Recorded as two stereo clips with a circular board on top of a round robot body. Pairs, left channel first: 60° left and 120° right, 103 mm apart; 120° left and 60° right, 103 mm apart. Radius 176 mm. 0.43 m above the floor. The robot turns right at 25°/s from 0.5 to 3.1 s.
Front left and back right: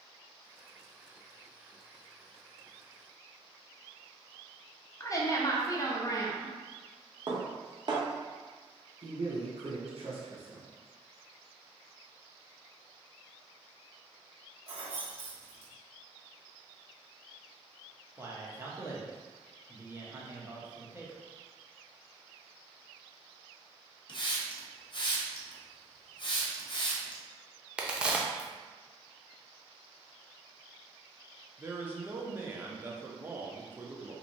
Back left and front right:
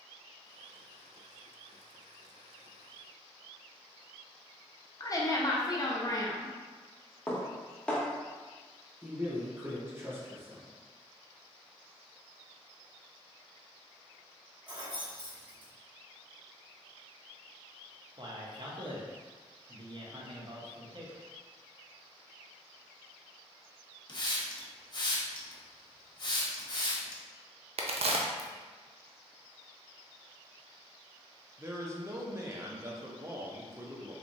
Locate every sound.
5.0 s a woman speaking: 95° left, 1.1 m
7.3 s dishes clattering: 160° right, 1.0 m
9.0 s a man speaking: 125° right, 1.7 m
14.7 s keys jangling: 105° right, 1.5 m
18.2 s a man speaking: 60° right, 1.0 m
24.1 s a hiss: 90° left, 1.1 m
27.8 s a crack: 40° right, 0.5 m
31.6 s a man speaking: 75° right, 0.9 m